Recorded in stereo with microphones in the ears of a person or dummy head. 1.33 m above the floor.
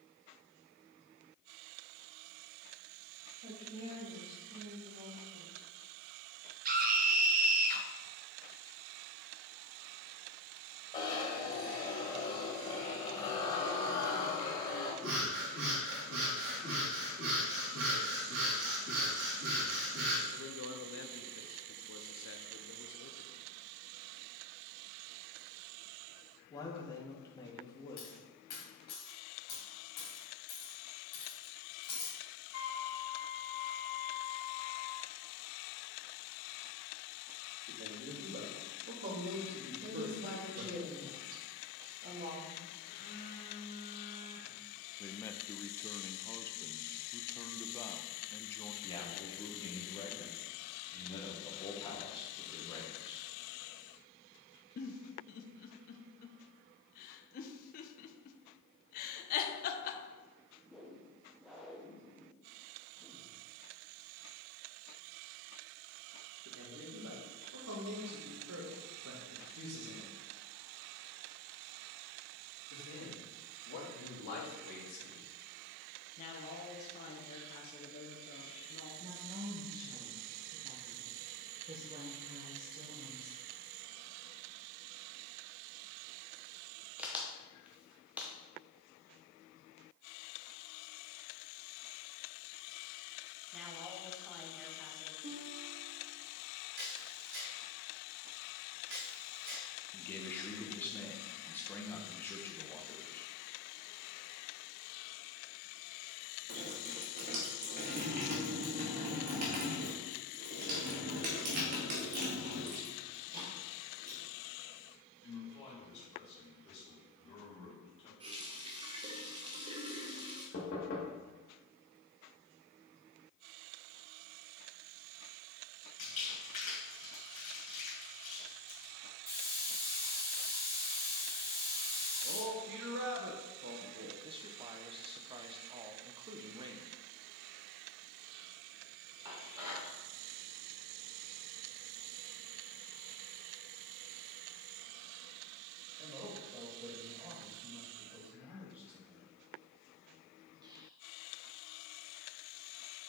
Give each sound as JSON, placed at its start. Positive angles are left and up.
{"t": 3.4, "sound": "a woman speaking", "side_deg": -30, "distance_m": 2.0}
{"t": 6.7, "sound": "a scream", "side_deg": -45, "distance_m": 0.6}
{"t": 10.9, "sound": "a zipper", "side_deg": 25, "distance_m": 2.0}
{"t": 15.0, "sound": "breathing", "side_deg": -75, "distance_m": 3.0}
{"t": 20.3, "sound": "a man speaking", "side_deg": 60, "distance_m": 0.6}
{"t": 26.5, "sound": "a man speaking", "side_deg": 20, "distance_m": 1.1}
{"t": 28.0, "sound": "a dropped coin", "side_deg": 30, "distance_m": 3.0}
{"t": 32.5, "sound": "a flute", "side_deg": 80, "distance_m": 1.1}
{"t": 37.7, "sound": "a man speaking", "side_deg": -80, "distance_m": 2.5}
{"t": 39.8, "sound": "a woman speaking", "side_deg": -50, "distance_m": 2.0}
{"t": 42.9, "sound": "a phone buzzing", "side_deg": 50, "distance_m": 1.7}
{"t": 45.0, "sound": "a man speaking", "side_deg": 15, "distance_m": 0.6}
{"t": 48.8, "sound": "a man speaking", "side_deg": 20, "distance_m": 1.4}
{"t": 54.8, "sound": "a giggle", "side_deg": 45, "distance_m": 0.7}
{"t": 60.6, "sound": "a whoosh", "side_deg": 0, "distance_m": 0.9}
{"t": 66.5, "sound": "a man speaking", "side_deg": -80, "distance_m": 1.7}
{"t": 72.7, "sound": "a man speaking", "side_deg": 85, "distance_m": 2.5}
{"t": 76.2, "sound": "a woman speaking", "side_deg": 40, "distance_m": 1.0}
{"t": 79.0, "sound": "a woman speaking", "side_deg": -30, "distance_m": 0.9}
{"t": 87.0, "sound": "a crack", "side_deg": -5, "distance_m": 0.8}
{"t": 93.5, "sound": "a woman speaking", "side_deg": 0, "distance_m": 1.2}
{"t": 95.2, "sound": "a guitar", "side_deg": -55, "distance_m": 1.3}
{"t": 96.8, "sound": "a camera shutter", "side_deg": -60, "distance_m": 1.8}
{"t": 99.9, "sound": "a man speaking", "side_deg": 15, "distance_m": 0.9}
{"t": 106.5, "sound": "dripping", "side_deg": -40, "distance_m": 1.2}
{"t": 113.1, "sound": "a microwave", "side_deg": -20, "distance_m": 2.0}
{"t": 115.2, "sound": "a man speaking", "side_deg": 35, "distance_m": 3.0}
{"t": 118.2, "sound": "a running tap", "side_deg": -30, "distance_m": 0.7}
{"t": 120.5, "sound": "knocking", "side_deg": 55, "distance_m": 1.5}
{"t": 126.0, "sound": "crumpling", "side_deg": 45, "distance_m": 3.0}
{"t": 129.3, "sound": "a hiss", "side_deg": -15, "distance_m": 1.4}
{"t": 132.2, "sound": "a man speaking", "side_deg": -65, "distance_m": 0.8}
{"t": 134.2, "sound": "a man speaking", "side_deg": -25, "distance_m": 0.6}
{"t": 139.2, "sound": "dishes clattering", "side_deg": -20, "distance_m": 2.5}
{"t": 146.0, "sound": "a man speaking", "side_deg": -10, "distance_m": 2.0}
{"t": 150.6, "sound": "whispering", "side_deg": -20, "distance_m": 0.8}